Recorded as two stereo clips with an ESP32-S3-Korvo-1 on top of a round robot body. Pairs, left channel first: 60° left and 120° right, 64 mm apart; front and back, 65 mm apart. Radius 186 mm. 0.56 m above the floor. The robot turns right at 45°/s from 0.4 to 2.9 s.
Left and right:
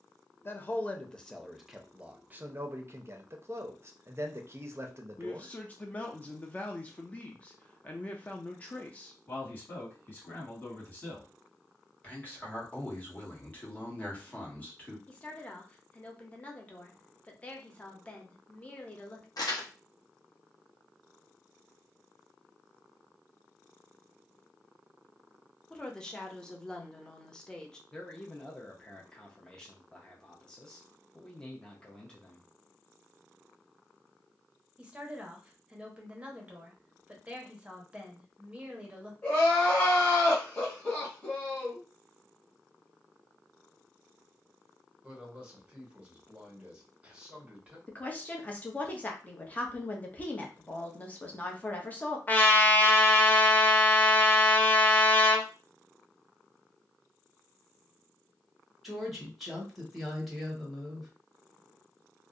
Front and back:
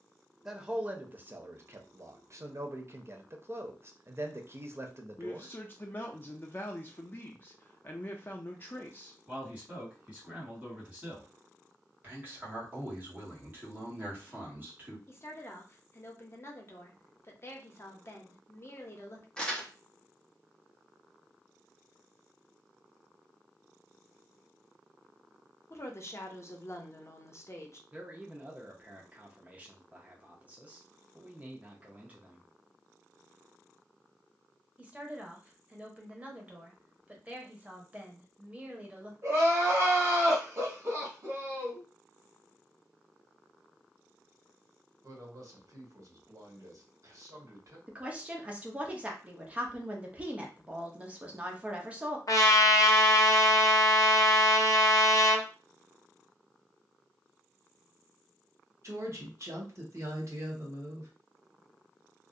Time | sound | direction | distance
0.5 | a man speaking | 100° left | 0.7 m
5.2 | a man speaking | 15° left | 0.6 m
9.3 | a man speaking | 120° left | 2.0 m
12.0 | a man speaking | 125° left | 1.4 m
15.1 | a woman speaking | 5° left | 0.8 m
19.4 | crumpling | 80° left | 0.8 m
25.7 | a woman speaking | 15° right | 0.7 m
27.9 | a man speaking | 130° left | 0.8 m
34.8 | a woman speaking | 155° right | 1.0 m
39.2 | crying | 130° left | 0.9 m
45.0 | a man speaking | 170° left | 1.4 m
47.9 | a woman speaking | 120° left | 0.9 m
52.3 | a trumpet | 5° left | 0.7 m
58.8 | a woman speaking | 150° left | 1.5 m